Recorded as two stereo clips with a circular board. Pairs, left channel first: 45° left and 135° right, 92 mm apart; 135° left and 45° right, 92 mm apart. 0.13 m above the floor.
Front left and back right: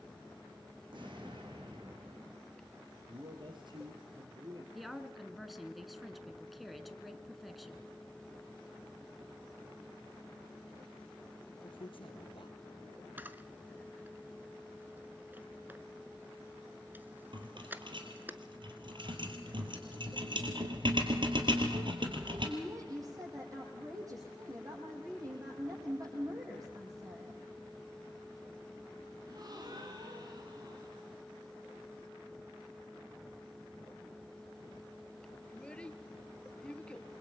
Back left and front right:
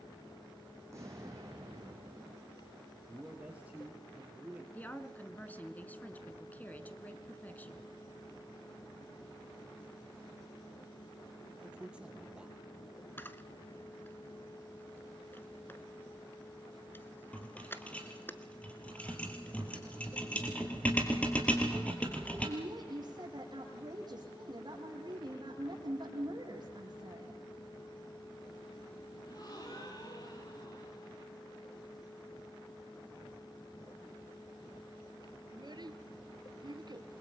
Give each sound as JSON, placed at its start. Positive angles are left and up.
{"t": 0.9, "sound": "an explosion", "azimuth_deg": -105, "distance_m": 5.0}
{"t": 3.1, "sound": "a man speaking", "azimuth_deg": -115, "distance_m": 3.0}
{"t": 4.7, "sound": "a woman speaking", "azimuth_deg": 135, "distance_m": 1.2}
{"t": 11.6, "sound": "a man speaking", "azimuth_deg": 35, "distance_m": 3.0}
{"t": 13.2, "sound": "a camera shutter", "azimuth_deg": 175, "distance_m": 0.9}
{"t": 17.3, "sound": "a rattle", "azimuth_deg": -150, "distance_m": 3.0}
{"t": 22.4, "sound": "a woman speaking", "azimuth_deg": -85, "distance_m": 7.0}
{"t": 29.2, "sound": "a gasp", "azimuth_deg": 180, "distance_m": 5.0}
{"t": 35.5, "sound": "a child speaking", "azimuth_deg": -30, "distance_m": 1.8}